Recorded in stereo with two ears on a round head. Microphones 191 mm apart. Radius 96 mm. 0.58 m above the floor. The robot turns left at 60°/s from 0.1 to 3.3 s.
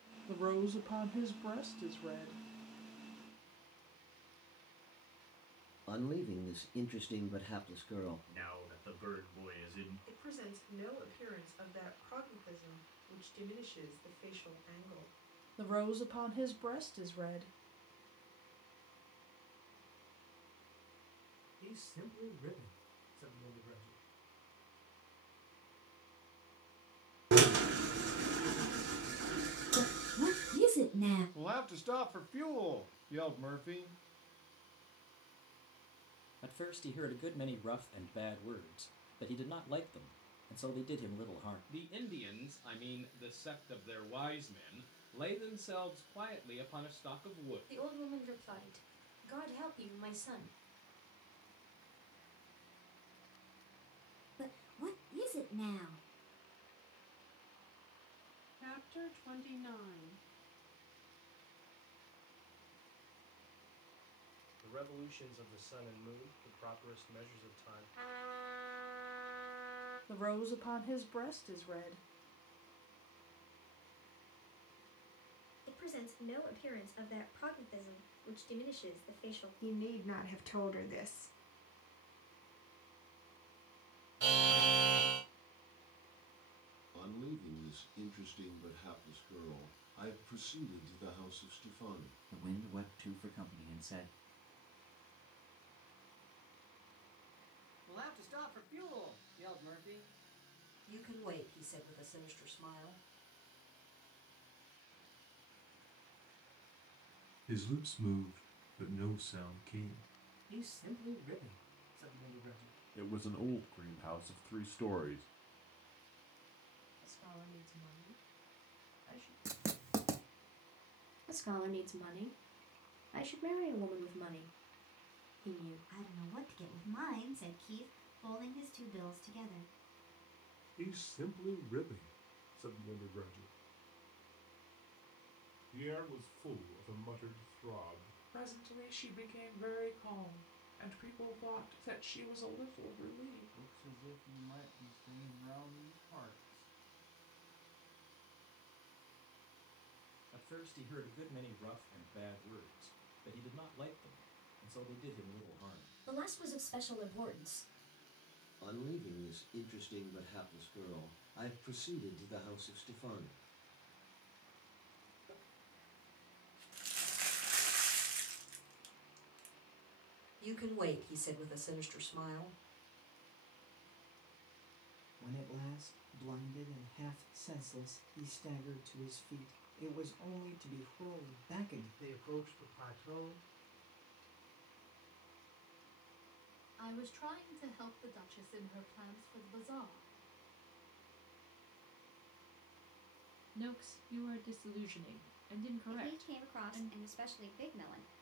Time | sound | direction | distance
0.3 | a woman speaking | 20° right (ahead or behind) | 0.6 m
5.9 | a man speaking | 10° left (ahead or behind) | 0.7 m
8.3 | a man speaking | 55° right (ahead or behind) | 3 m
10.1 | a woman speaking | 60° right (ahead or behind) | 2 m
15.6 | a woman speaking | 20° right (ahead or behind) | 0.9 m
21.6 | a man speaking | 45° right (ahead or behind) | 3.5 m
27.3 | a drill | 55° right (ahead or behind) | 0.8 m
29.8 | a woman speaking | 35° right (ahead or behind) | 1.3 m
31.4 | a man speaking | centre (ahead or behind) | 0.9 m
36.4 | a man speaking | 25° left (ahead or behind) | 0.6 m
41.7 | a man speaking | 5° right (ahead or behind) | 0.9 m
47.7 | a woman speaking | 40° right (ahead or behind) | 2.5 m
54.4 | a woman speaking | centre (ahead or behind) | 1.4 m
58.6 | a woman speaking | 30° right (ahead or behind) | 2.5 m
64.6 | a man speaking | 30° right (ahead or behind) | 1.6 m
68.0 | a trumpet | 60° right (ahead or behind) | 3 m
70.1 | a woman speaking | 10° left (ahead or behind) | 0.8 m
75.7 | a woman speaking | 45° left (ahead or behind) | 1.4 m
79.6 | a woman speaking | 60° left (ahead or behind) | 1.4 m
84.2 | a buzzer | 60° right (ahead or behind) | 2.5 m
86.9 | a man speaking | 50° right (ahead or behind) | 3 m
92.3 | a man speaking | 25° right (ahead or behind) | 3 m
97.9 | a man speaking | 55° right (ahead or behind) | 1.8 m
100.9 | a woman speaking | 60° right (ahead or behind) | 2.5 m
107.5 | a man speaking | 45° right (ahead or behind) | 1.4 m
110.5 | a man speaking | 55° right (ahead or behind) | 3.5 m
113.0 | a man speaking | 10° left (ahead or behind) | 0.6 m
117.0 | a woman speaking | 40° right (ahead or behind) | 3.5 m
119.5 | writing | 15° right (ahead or behind) | 0.6 m
121.3 | a woman speaking | 30° right (ahead or behind) | 1.3 m
125.9 | a woman speaking | 5° right (ahead or behind) | 2 m
130.8 | a man speaking | 5° left (ahead or behind) | 0.8 m
135.7 | a man speaking | 35° right (ahead or behind) | 1.4 m
138.3 | a woman speaking | 45° left (ahead or behind) | 1.0 m
143.5 | a man speaking | 50° right (ahead or behind) | 2.5 m
150.3 | a man speaking | 5° right (ahead or behind) | 1.3 m
156.1 | a woman speaking | 60° right (ahead or behind) | 2.5 m
158.6 | a man speaking | 15° left (ahead or behind) | 1.4 m
165.3 | crumpling | 45° right (ahead or behind) | 1.2 m
170.4 | a woman speaking | 60° right (ahead or behind) | 2.0 m
175.2 | a man speaking | 20° right (ahead or behind) | 1.1 m
182.0 | a man speaking | 60° right (ahead or behind) | 2.5 m
186.8 | a woman speaking | 40° right (ahead or behind) | 3 m
193.6 | a woman speaking | 20° right (ahead or behind) | 0.8 m
195.9 | a woman speaking | 35° right (ahead or behind) | 1.0 m